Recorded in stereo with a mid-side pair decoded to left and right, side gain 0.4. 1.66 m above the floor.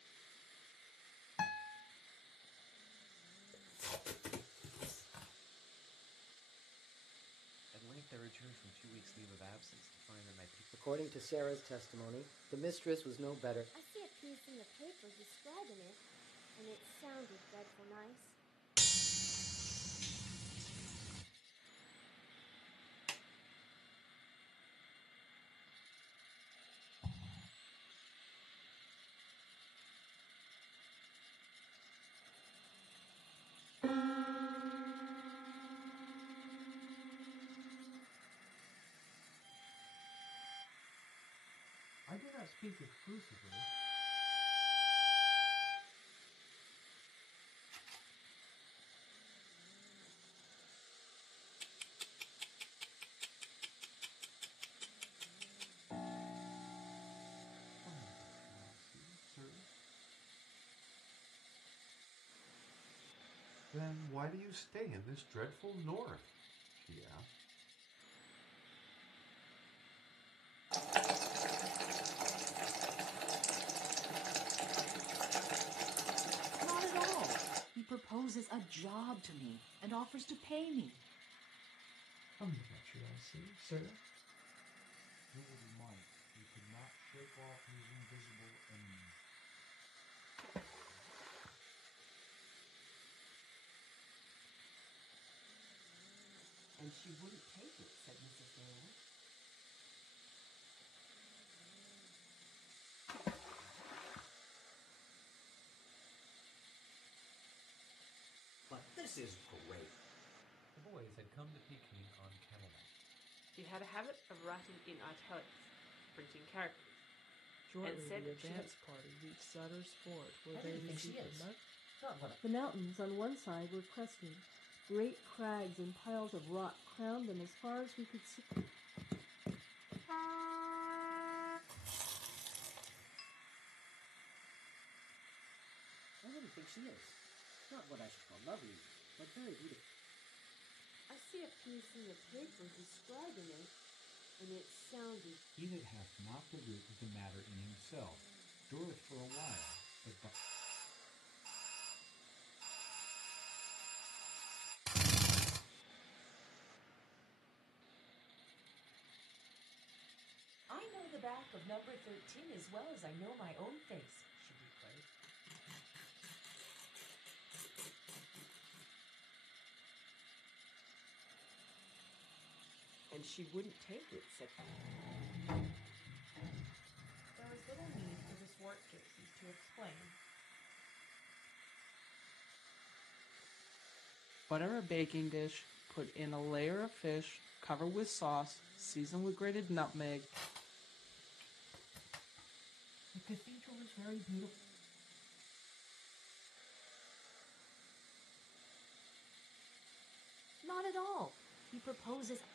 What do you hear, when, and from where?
1.4 s a guitar: 65° left, 1.1 m
3.5 s tape being pulled: 60° left, 0.9 m
5.0 s tearing paper: 50° left, 1.0 m
7.7 s a man speaking: 30° right, 0.7 m
10.7 s a man speaking: 40° right, 0.6 m
13.7 s a woman speaking: 35° right, 0.6 m
18.8 s a chime: 20° right, 0.6 m
23.1 s a clap: 55° right, 1.1 m
27.0 s an explosion: 30° left, 0.8 m
33.8 s a piano: 35° right, 0.6 m
39.4 s a violin: 55° right, 1.0 m
42.1 s a man speaking: 50° left, 1.2 m
43.5 s a violin: 50° left, 0.6 m
47.7 s a camera shutter: 70° right, 0.7 m
51.6 s ticking: 10° right, 0.5 m
55.9 s a piano: 25° left, 0.8 m
57.9 s a man speaking: 30° right, 0.8 m
63.7 s a man speaking: 65° right, 0.9 m
70.7 s boiling: 60° right, 1.0 m
76.6 s a woman speaking: 70° right, 0.6 m
82.4 s a man speaking: 50° left, 1.0 m
85.3 s a man speaking: 50° left, 1.1 m
90.4 s a splash: 30° right, 0.6 m
96.8 s a woman speaking: 50° right, 1.0 m
103.1 s a splash: 60° left, 0.5 m
108.7 s a man speaking: 65° left, 0.8 m
110.8 s a man speaking: 55° right, 0.9 m
113.6 s a woman speaking: 40° left, 0.7 m
117.7 s a woman speaking: 30° right, 0.6 m
120.5 s a man speaking: 55° left, 1.1 m
122.4 s a woman speaking: 30° left, 0.5 m
128.5 s tapping: 5° left, 0.6 m
130.1 s a trumpet: 55° left, 0.5 m
131.7 s chewing: 65° right, 0.8 m
133.2 s a bell: 50° left, 1.0 m
136.2 s a man speaking: 70° right, 0.6 m
141.1 s a woman speaking: 45° left, 0.7 m
145.6 s a man speaking: 35° left, 0.8 m
149.3 s a doorbell: 70° right, 0.9 m
154.9 s a drill: 40° right, 0.7 m
160.7 s a woman speaking: 60° right, 1.0 m
165.2 s tearing paper: 45° left, 1.0 m
173.1 s a woman speaking: 10° left, 0.6 m
174.6 s a sliding door: 60° left, 1.1 m
177.4 s a woman speaking: 55° left, 1.1 m
184.5 s a woman speaking: 40° left, 0.5 m
190.3 s crushing: 50° left, 1.1 m
193.1 s a man speaking: 50° left, 1.2 m
200.6 s a woman speaking: 5° left, 0.5 m